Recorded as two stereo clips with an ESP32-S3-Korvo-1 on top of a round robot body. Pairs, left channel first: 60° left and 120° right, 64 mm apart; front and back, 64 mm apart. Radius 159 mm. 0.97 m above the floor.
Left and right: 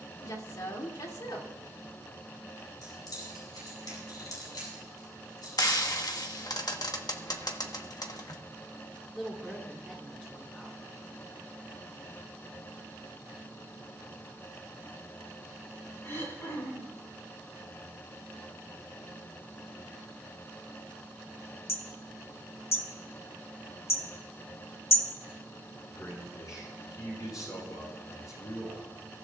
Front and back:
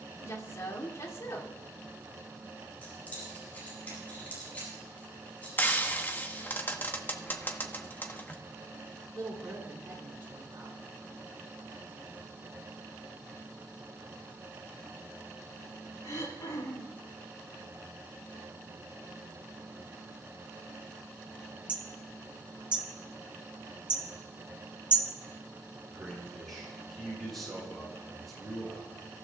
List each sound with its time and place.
0.2 s a woman speaking: 35° left, 2.5 m
2.8 s keys jangling: 65° left, 10 m
5.6 s frying: 55° left, 1.3 m
9.1 s a woman speaking: 130° left, 3.5 m
16.0 s throat clearing: 10° left, 4.5 m
21.7 s hammering: 105° left, 1.4 m
25.9 s a man speaking: 85° left, 9 m